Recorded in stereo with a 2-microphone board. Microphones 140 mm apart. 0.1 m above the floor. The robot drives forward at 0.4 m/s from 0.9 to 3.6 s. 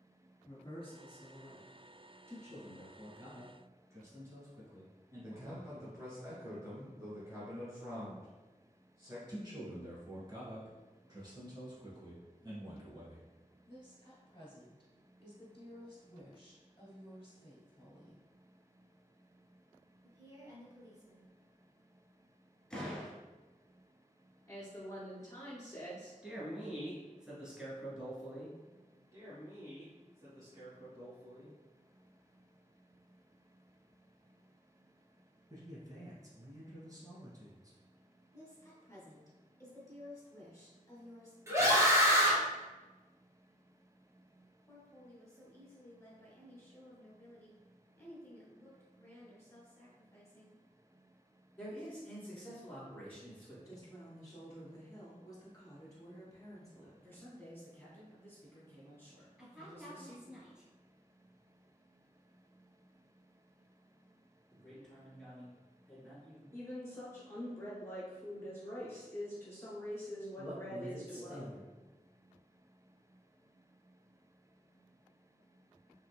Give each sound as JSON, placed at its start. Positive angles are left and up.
{"t": 0.5, "sound": "a man speaking", "side_deg": 40, "distance_m": 1.5}
{"t": 2.3, "sound": "a man speaking", "side_deg": -15, "distance_m": 1.5}
{"t": 5.2, "sound": "a man speaking", "side_deg": -20, "distance_m": 1.3}
{"t": 9.3, "sound": "a man speaking", "side_deg": -35, "distance_m": 1.7}
{"t": 13.7, "sound": "a woman speaking", "side_deg": 40, "distance_m": 1.3}
{"t": 20.0, "sound": "a woman speaking", "side_deg": -25, "distance_m": 1.3}
{"t": 22.7, "sound": "a door slam", "side_deg": 5, "distance_m": 1.1}
{"t": 24.5, "sound": "a woman speaking", "side_deg": 25, "distance_m": 1.2}
{"t": 26.2, "sound": "a man speaking", "side_deg": -5, "distance_m": 1.1}
{"t": 29.1, "sound": "a man speaking", "side_deg": -25, "distance_m": 1.9}
{"t": 35.5, "sound": "a man speaking", "side_deg": -25, "distance_m": 1.3}
{"t": 38.3, "sound": "a woman speaking", "side_deg": 25, "distance_m": 1.2}
{"t": 41.5, "sound": "a scream", "side_deg": -20, "distance_m": 1.5}
{"t": 44.7, "sound": "a woman speaking", "side_deg": 20, "distance_m": 1.1}
{"t": 51.6, "sound": "a man speaking", "side_deg": 10, "distance_m": 1.6}
{"t": 53.6, "sound": "a woman speaking", "side_deg": 25, "distance_m": 1.5}
{"t": 57.0, "sound": "a man speaking", "side_deg": 15, "distance_m": 1.5}
{"t": 59.4, "sound": "a woman speaking", "side_deg": -5, "distance_m": 1.1}
{"t": 64.5, "sound": "a man speaking", "side_deg": 5, "distance_m": 1.8}
{"t": 66.5, "sound": "a woman speaking", "side_deg": 20, "distance_m": 1.4}
{"t": 70.4, "sound": "a man speaking", "side_deg": -15, "distance_m": 1.4}